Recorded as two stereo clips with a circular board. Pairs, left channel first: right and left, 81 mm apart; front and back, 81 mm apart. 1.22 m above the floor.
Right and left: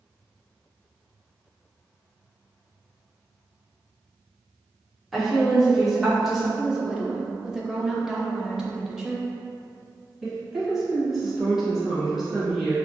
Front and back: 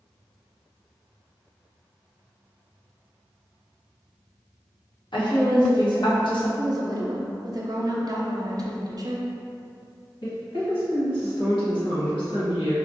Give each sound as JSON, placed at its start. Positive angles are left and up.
{"t": 5.1, "sound": "a woman speaking", "azimuth_deg": 0, "distance_m": 1.1}
{"t": 6.6, "sound": "a woman speaking", "azimuth_deg": 170, "distance_m": 0.6}
{"t": 10.2, "sound": "a woman speaking", "azimuth_deg": 5, "distance_m": 1.4}